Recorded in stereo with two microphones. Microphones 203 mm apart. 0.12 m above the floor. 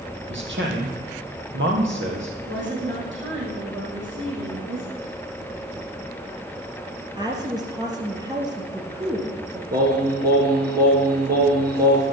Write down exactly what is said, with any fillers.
Miss Chang, Mommy says, was it not time for a receiving visit? As he was tossing the parasol for food, Mom, mom, mom, mom, mom.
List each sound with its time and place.
0.3 s a man speaking: 65° right (ahead or behind), 3 m
2.5 s a woman speaking: 70° right (ahead or behind), 4.5 m
7.2 s a woman speaking: 20° right (ahead or behind), 2.5 m
9.7 s singing: 50° right (ahead or behind), 2.5 m